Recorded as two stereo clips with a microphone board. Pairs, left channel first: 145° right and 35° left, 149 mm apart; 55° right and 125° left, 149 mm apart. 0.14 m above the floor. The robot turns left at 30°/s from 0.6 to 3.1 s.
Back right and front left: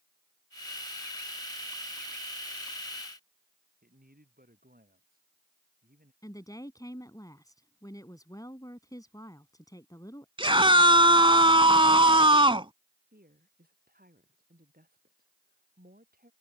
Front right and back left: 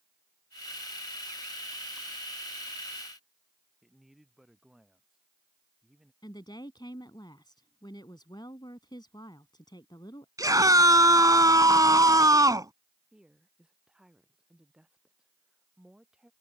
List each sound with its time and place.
3.8 s a man speaking: 35° left
6.2 s a woman speaking: 95° right
10.4 s a scream: 70° left
13.1 s a woman speaking: 40° left